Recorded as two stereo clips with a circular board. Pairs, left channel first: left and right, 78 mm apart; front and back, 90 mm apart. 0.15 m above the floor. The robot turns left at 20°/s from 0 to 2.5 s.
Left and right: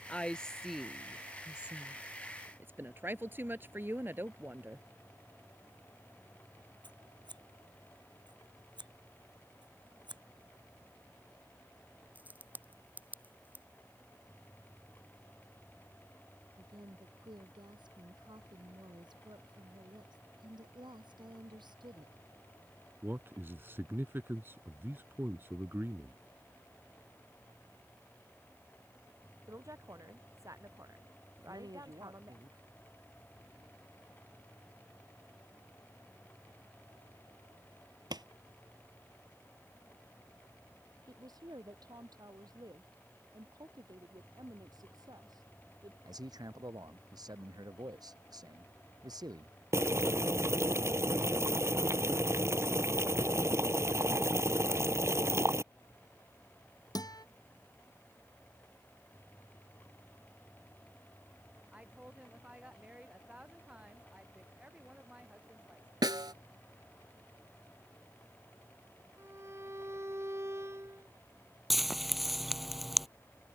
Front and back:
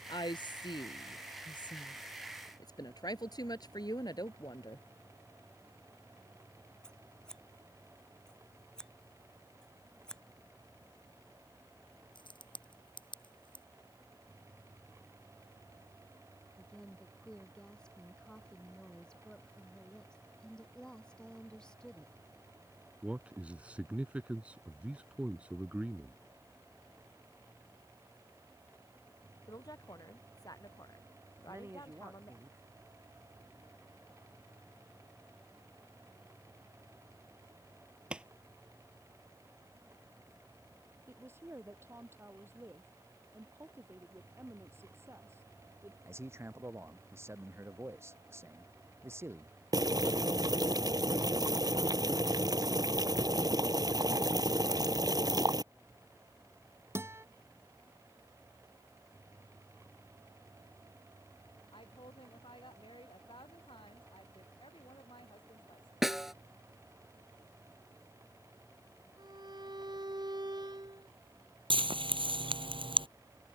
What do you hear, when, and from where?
0.1 s a woman speaking: 15° left; by 4.8 s 30° right
6.8 s scissors: 80° right
12.2 s a crack: 25° right
16.6 s a woman speaking: 80° right
23.0 s a man speaking: 120° right
29.5 s a woman speaking: 45° right
31.4 s a man speaking: 120° right
38.1 s a pop: 105° right
41.1 s a woman speaking: 120° right
46.0 s a man speaking: 120° right
49.7 s boiling: 140° right
57.0 s a guitar: 120° left
61.7 s a woman speaking: 15° right
66.0 s a snare drum: 95° right
69.2 s a violin: 145° right
71.7 s frying: straight behind